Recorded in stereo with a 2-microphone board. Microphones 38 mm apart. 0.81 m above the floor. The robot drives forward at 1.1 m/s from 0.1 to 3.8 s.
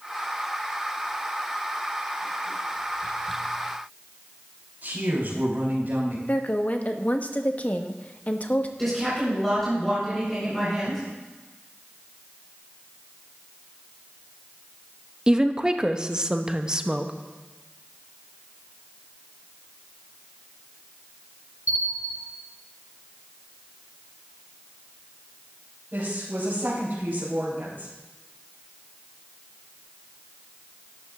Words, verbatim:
Tears were running down the... Erko went at once to the king and told... Does Captain Lawton want anything at my hands? Even Quakeresses sometimes smoke. This was a second piece of ordnance.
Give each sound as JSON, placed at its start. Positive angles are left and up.
{"t": 4.8, "sound": "a man speaking", "side_deg": -50, "distance_m": 4.0}
{"t": 6.3, "sound": "a woman speaking", "side_deg": 40, "distance_m": 0.8}
{"t": 8.8, "sound": "a woman speaking", "side_deg": 5, "distance_m": 4.5}
{"t": 15.3, "sound": "a woman speaking", "side_deg": -20, "distance_m": 0.6}
{"t": 21.7, "sound": "a bell", "side_deg": -45, "distance_m": 3.5}
{"t": 25.9, "sound": "a woman speaking", "side_deg": -70, "distance_m": 3.5}